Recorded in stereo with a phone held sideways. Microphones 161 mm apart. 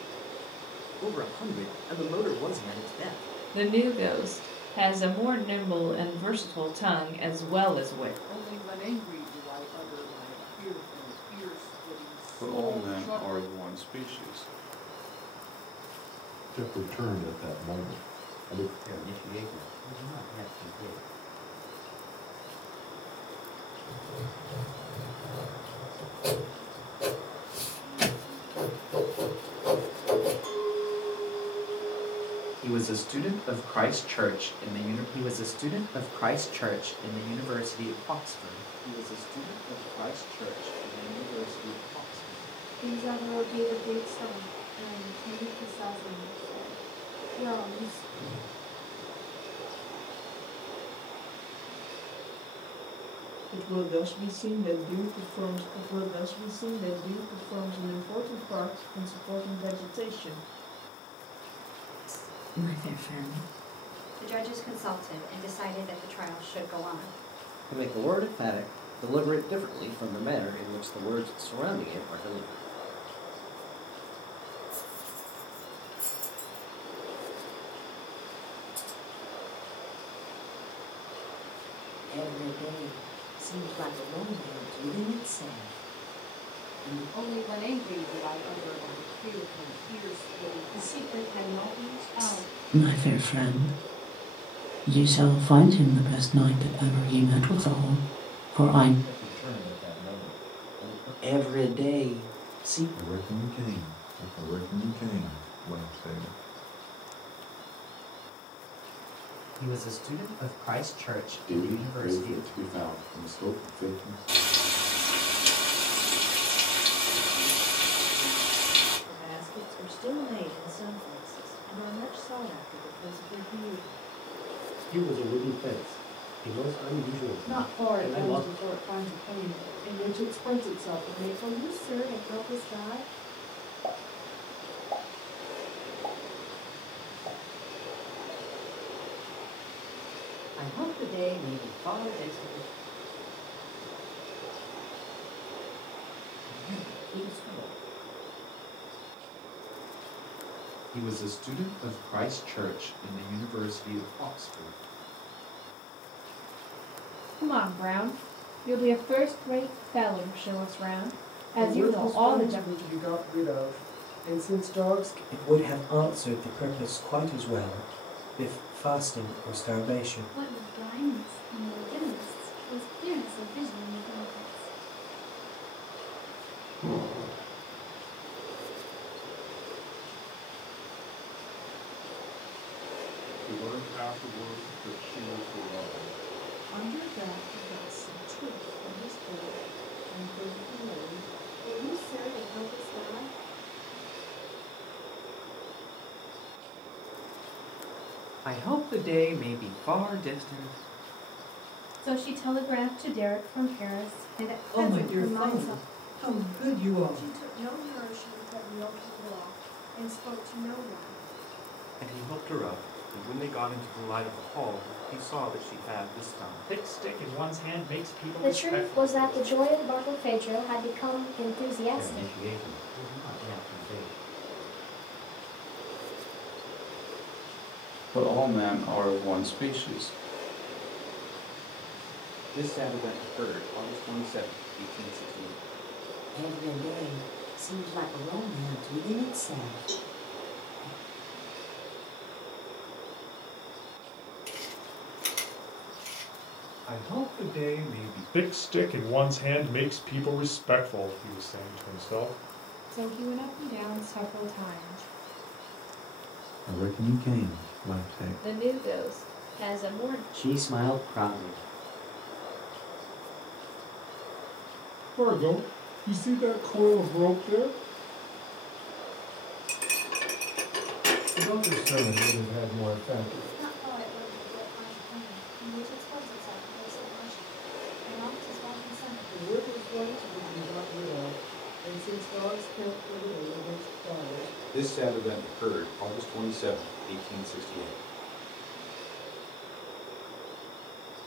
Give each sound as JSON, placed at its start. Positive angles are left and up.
{"t": 1.0, "sound": "a man speaking", "side_deg": 15, "distance_m": 0.5}
{"t": 3.5, "sound": "a woman speaking", "side_deg": -40, "distance_m": 0.6}
{"t": 8.3, "sound": "a woman speaking", "side_deg": 10, "distance_m": 1.3}
{"t": 12.4, "sound": "a man speaking", "side_deg": -5, "distance_m": 0.5}
{"t": 16.5, "sound": "a man speaking", "side_deg": -15, "distance_m": 1.9}
{"t": 18.9, "sound": "a man speaking", "side_deg": -15, "distance_m": 1.7}
{"t": 23.9, "sound": "writing", "side_deg": -5, "distance_m": 1.3}
{"t": 30.4, "sound": "a clink", "side_deg": -35, "distance_m": 1.7}
{"t": 32.6, "sound": "a man speaking", "side_deg": 10, "distance_m": 1.1}
{"t": 35.1, "sound": "a man speaking", "side_deg": -15, "distance_m": 0.5}
{"t": 38.8, "sound": "a man speaking", "side_deg": 30, "distance_m": 1.3}
{"t": 42.8, "sound": "a woman speaking", "side_deg": 20, "distance_m": 1.2}
{"t": 48.1, "sound": "a whoosh", "side_deg": -60, "distance_m": 1.2}
{"t": 53.5, "sound": "a woman speaking", "side_deg": -40, "distance_m": 1.0}
{"t": 55.8, "sound": "a woman speaking", "side_deg": -25, "distance_m": 0.6}
{"t": 62.1, "sound": "a woman speaking", "side_deg": 20, "distance_m": 0.7}
{"t": 64.2, "sound": "a woman speaking", "side_deg": 5, "distance_m": 1.4}
{"t": 67.7, "sound": "a man speaking", "side_deg": -35, "distance_m": 0.5}
{"t": 74.7, "sound": "keys jangling", "side_deg": -30, "distance_m": 1.4}
{"t": 78.8, "sound": "scissors", "side_deg": 10, "distance_m": 1.6}
{"t": 82.1, "sound": "a woman speaking", "side_deg": 10, "distance_m": 0.9}
{"t": 87.1, "sound": "a woman speaking", "side_deg": 25, "distance_m": 1.1}
{"t": 90.7, "sound": "a woman speaking", "side_deg": -50, "distance_m": 1.7}
{"t": 92.2, "sound": "a woman speaking", "side_deg": -30, "distance_m": 0.6}
{"t": 99.0, "sound": "a man speaking", "side_deg": -60, "distance_m": 1.0}
{"t": 101.2, "sound": "a woman speaking", "side_deg": -10, "distance_m": 0.9}
{"t": 103.0, "sound": "a man speaking", "side_deg": -45, "distance_m": 1.1}
{"t": 104.4, "sound": "a man speaking", "side_deg": 20, "distance_m": 0.6}
{"t": 109.6, "sound": "a man speaking", "side_deg": -25, "distance_m": 2.0}
{"t": 111.5, "sound": "a man speaking", "side_deg": -35, "distance_m": 1.1}
{"t": 114.3, "sound": "frying", "side_deg": -35, "distance_m": 0.7}
{"t": 119.1, "sound": "a woman speaking", "side_deg": -50, "distance_m": 1.3}
{"t": 124.9, "sound": "a man speaking", "side_deg": 0, "distance_m": 1.1}
{"t": 127.5, "sound": "a woman speaking", "side_deg": -15, "distance_m": 1.4}
{"t": 131.4, "sound": "a woman speaking", "side_deg": 0, "distance_m": 1.3}
{"t": 133.8, "sound": "a pop", "side_deg": -30, "distance_m": 0.6}
{"t": 140.6, "sound": "a man speaking", "side_deg": -15, "distance_m": 1.4}
{"t": 146.4, "sound": "a woman speaking", "side_deg": -50, "distance_m": 0.7}
{"t": 150.9, "sound": "a man speaking", "side_deg": -70, "distance_m": 1.4}
{"t": 157.4, "sound": "a woman speaking", "side_deg": -35, "distance_m": 0.5}
{"t": 161.6, "sound": "a woman speaking", "side_deg": 0, "distance_m": 1.6}
{"t": 165.3, "sound": "a man speaking", "side_deg": 25, "distance_m": 1.7}
{"t": 170.3, "sound": "a woman speaking", "side_deg": -30, "distance_m": 1.7}
{"t": 176.8, "sound": "an explosion", "side_deg": -20, "distance_m": 1.0}
{"t": 183.5, "sound": "a man speaking", "side_deg": 0, "distance_m": 0.8}
{"t": 186.7, "sound": "a woman speaking", "side_deg": -40, "distance_m": 1.1}
{"t": 191.6, "sound": "a woman speaking", "side_deg": 20, "distance_m": 0.7}
{"t": 198.4, "sound": "a man speaking", "side_deg": -5, "distance_m": 0.6}
{"t": 202.0, "sound": "a woman speaking", "side_deg": 30, "distance_m": 0.9}
{"t": 204.7, "sound": "a man speaking", "side_deg": -30, "distance_m": 1.7}
{"t": 207.1, "sound": "a woman speaking", "side_deg": -20, "distance_m": 0.9}
{"t": 212.0, "sound": "a man speaking", "side_deg": 10, "distance_m": 0.6}
{"t": 216.7, "sound": "a man speaking", "side_deg": 20, "distance_m": 0.9}
{"t": 218.4, "sound": "a woman speaking", "side_deg": 30, "distance_m": 0.7}
{"t": 222.0, "sound": "a man speaking", "side_deg": 0, "distance_m": 1.8}
{"t": 228.1, "sound": "a man speaking", "side_deg": 30, "distance_m": 1.0}
{"t": 232.6, "sound": "a man speaking", "side_deg": -55, "distance_m": 0.6}
{"t": 236.3, "sound": "a woman speaking", "side_deg": -20, "distance_m": 1.8}
{"t": 239.9, "sound": "a cowbell", "side_deg": -25, "distance_m": 1.0}
{"t": 244.5, "sound": "chewing", "side_deg": -45, "distance_m": 1.4}
{"t": 246.9, "sound": "a man speaking", "side_deg": -15, "distance_m": 1.0}
{"t": 248.3, "sound": "a man speaking", "side_deg": 40, "distance_m": 0.6}
{"t": 252.9, "sound": "a woman speaking", "side_deg": -40, "distance_m": 0.7}
{"t": 256.7, "sound": "a man speaking", "side_deg": -20, "distance_m": 1.8}
{"t": 258.4, "sound": "a woman speaking", "side_deg": -40, "distance_m": 1.1}
{"t": 260.3, "sound": "a man speaking", "side_deg": -5, "distance_m": 0.6}
{"t": 265.2, "sound": "a man speaking", "side_deg": -45, "distance_m": 0.7}
{"t": 269.7, "sound": "cutlery clinking", "side_deg": 50, "distance_m": 0.8}
{"t": 271.4, "sound": "a man speaking", "side_deg": -25, "distance_m": 1.3}
{"t": 273.5, "sound": "a woman speaking", "side_deg": -25, "distance_m": 2.0}
{"t": 279.3, "sound": "a woman speaking", "side_deg": 25, "distance_m": 0.7}
{"t": 284.7, "sound": "a man speaking", "side_deg": 30, "distance_m": 1.4}